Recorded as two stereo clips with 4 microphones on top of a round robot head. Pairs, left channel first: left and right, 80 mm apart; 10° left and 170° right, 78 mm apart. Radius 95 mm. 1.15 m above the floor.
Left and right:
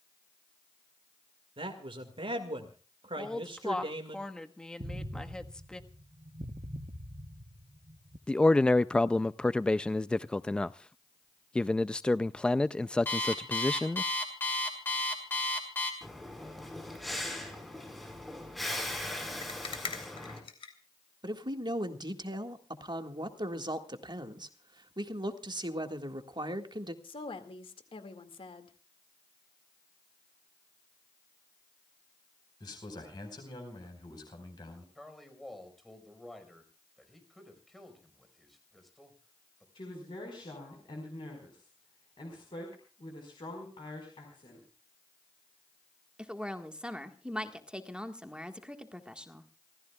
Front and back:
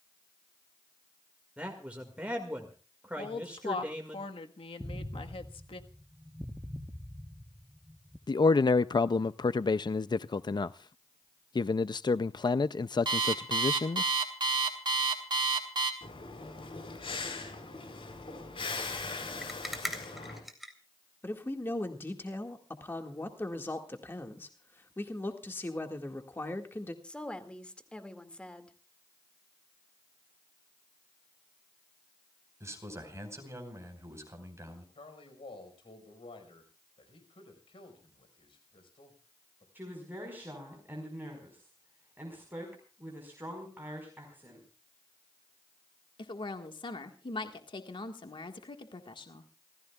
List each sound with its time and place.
1.6 s a man speaking: 95° right, 2 m
3.2 s a woman speaking: 10° left, 1.5 m
4.8 s an explosion: 95° right, 0.9 m
8.3 s a man speaking: 15° left, 0.5 m
13.1 s an alarm clock: 160° left, 2.5 m
16.0 s breathing: straight ahead, 5 m
19.4 s a rattle: 100° left, 3 m
21.2 s a man speaking: 55° right, 1.9 m
27.0 s a woman speaking: 85° left, 2 m
32.6 s a man speaking: 135° left, 5 m
35.0 s a man speaking: straight ahead, 5 m
39.8 s a woman speaking: 125° left, 5 m
46.2 s a woman speaking: 10° right, 1.7 m